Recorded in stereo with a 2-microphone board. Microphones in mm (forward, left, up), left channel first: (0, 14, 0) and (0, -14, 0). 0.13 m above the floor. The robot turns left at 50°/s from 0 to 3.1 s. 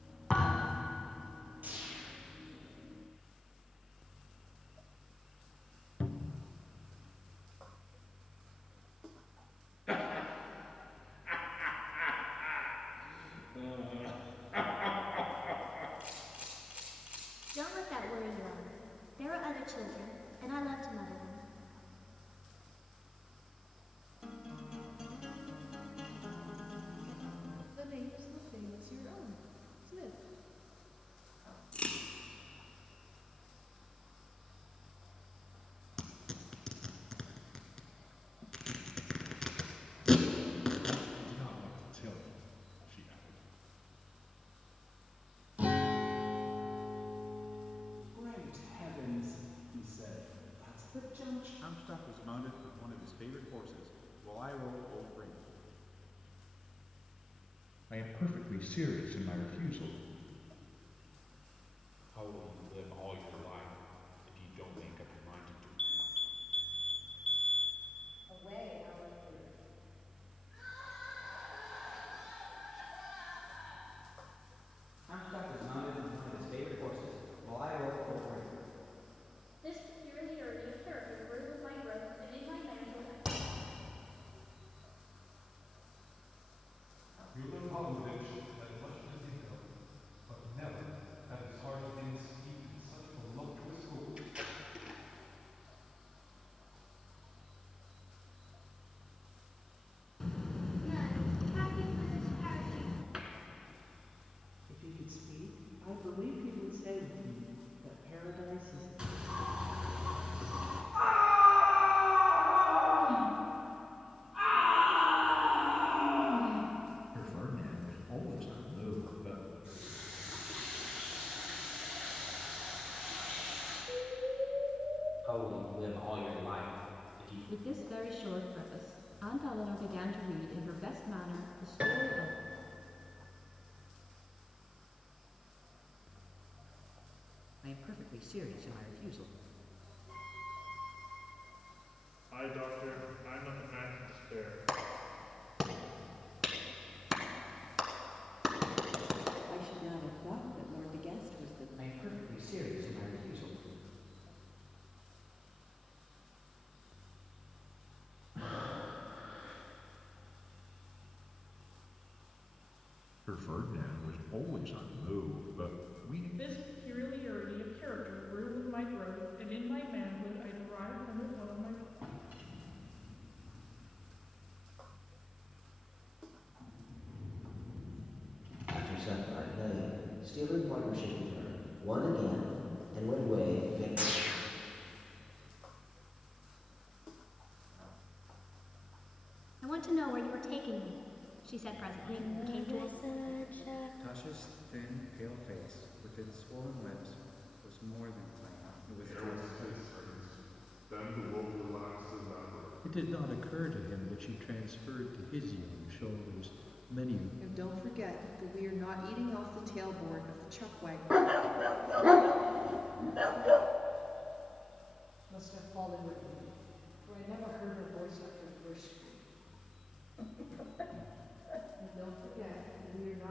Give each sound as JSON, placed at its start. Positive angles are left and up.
{"t": 0.3, "sound": "a thud", "side_deg": 30, "distance_m": 3.5}
{"t": 1.6, "sound": "a whoosh", "side_deg": -65, "distance_m": 3.0}
{"t": 6.0, "sound": "a cupboard door", "side_deg": 45, "distance_m": 0.7}
{"t": 9.9, "sound": "laughter", "side_deg": 10, "distance_m": 2.0}
{"t": 16.0, "sound": "a camera shutter", "side_deg": -45, "distance_m": 4.0}
{"t": 17.5, "sound": "a woman speaking", "side_deg": -15, "distance_m": 1.5}
{"t": 24.2, "sound": "a guitar", "side_deg": -25, "distance_m": 1.3}
{"t": 27.8, "sound": "a woman speaking", "side_deg": -50, "distance_m": 2.0}
{"t": 31.7, "sound": "a crack", "side_deg": 35, "distance_m": 1.4}
{"t": 36.0, "sound": "tearing paper", "side_deg": 15, "distance_m": 1.2}
{"t": 41.1, "sound": "a man speaking", "side_deg": 30, "distance_m": 1.8}
{"t": 45.6, "sound": "a guitar", "side_deg": -60, "distance_m": 1.0}
{"t": 48.1, "sound": "a man speaking", "side_deg": -70, "distance_m": 4.5}
{"t": 51.6, "sound": "a man speaking", "side_deg": 15, "distance_m": 1.3}
{"t": 57.9, "sound": "a man speaking", "side_deg": 50, "distance_m": 2.0}
{"t": 62.1, "sound": "a man speaking", "side_deg": 10, "distance_m": 3.0}
{"t": 65.8, "sound": "an alarm", "side_deg": 25, "distance_m": 1.1}
{"t": 68.3, "sound": "a woman speaking", "side_deg": -70, "distance_m": 6.0}
{"t": 70.5, "sound": "crying", "side_deg": -15, "distance_m": 5.0}
{"t": 75.1, "sound": "a man speaking", "side_deg": -50, "distance_m": 4.5}
{"t": 79.6, "sound": "a woman speaking", "side_deg": -25, "distance_m": 5.5}
{"t": 83.2, "sound": "hammering", "side_deg": -20, "distance_m": 5.0}
{"t": 87.3, "sound": "a man speaking", "side_deg": -70, "distance_m": 6.0}
{"t": 94.2, "sound": "tape being pulled", "side_deg": -35, "distance_m": 2.0}
{"t": 100.2, "sound": "a child speaking", "side_deg": 15, "distance_m": 0.8}
{"t": 103.1, "sound": "a cupboard door", "side_deg": -30, "distance_m": 1.6}
{"t": 104.7, "sound": "a woman speaking", "side_deg": -60, "distance_m": 3.5}
{"t": 109.0, "sound": "a bird", "side_deg": -30, "distance_m": 1.4}
{"t": 110.9, "sound": "a scream", "side_deg": -15, "distance_m": 4.5}
{"t": 117.1, "sound": "a man speaking", "side_deg": 10, "distance_m": 3.0}
{"t": 119.6, "sound": "a running tap", "side_deg": -35, "distance_m": 6.0}
{"t": 123.9, "sound": "an explosion", "side_deg": -70, "distance_m": 5.5}
{"t": 125.2, "sound": "a man speaking", "side_deg": -20, "distance_m": 5.0}
{"t": 127.5, "sound": "a woman speaking", "side_deg": -15, "distance_m": 1.2}
{"t": 131.8, "sound": "a piano", "side_deg": -50, "distance_m": 1.6}
{"t": 137.6, "sound": "a man speaking", "side_deg": -25, "distance_m": 1.1}
{"t": 140.1, "sound": "a violin", "side_deg": -35, "distance_m": 4.5}
{"t": 142.3, "sound": "a man speaking", "side_deg": -15, "distance_m": 3.5}
{"t": 144.7, "sound": "a clap", "side_deg": -10, "distance_m": 1.2}
{"t": 149.5, "sound": "a woman speaking", "side_deg": -25, "distance_m": 2.0}
{"t": 151.8, "sound": "a man speaking", "side_deg": -50, "distance_m": 4.5}
{"t": 158.3, "sound": "breathing", "side_deg": -40, "distance_m": 5.0}
{"t": 163.3, "sound": "a man speaking", "side_deg": 0, "distance_m": 1.3}
{"t": 166.4, "sound": "a woman speaking", "side_deg": 40, "distance_m": 2.5}
{"t": 172.0, "sound": "a drawer", "side_deg": -85, "distance_m": 5.0}
{"t": 178.7, "sound": "a man speaking", "side_deg": -25, "distance_m": 6.0}
{"t": 184.0, "sound": "a whoosh", "side_deg": -50, "distance_m": 1.5}
{"t": 189.6, "sound": "a woman speaking", "side_deg": 20, "distance_m": 1.2}
{"t": 191.8, "sound": "singing", "side_deg": 70, "distance_m": 0.9}
{"t": 194.0, "sound": "a man speaking", "side_deg": 25, "distance_m": 2.0}
{"t": 199.0, "sound": "a man speaking", "side_deg": -75, "distance_m": 4.0}
{"t": 202.8, "sound": "a man speaking", "side_deg": 20, "distance_m": 1.4}
{"t": 207.4, "sound": "a woman speaking", "side_deg": -10, "distance_m": 1.8}
{"t": 211.1, "sound": "a dog barking", "side_deg": -40, "distance_m": 0.7}
{"t": 215.3, "sound": "a man speaking", "side_deg": -25, "distance_m": 4.5}
{"t": 220.2, "sound": "laughter", "side_deg": 35, "distance_m": 1.8}
{"t": 221.8, "sound": "a woman speaking", "side_deg": -50, "distance_m": 5.5}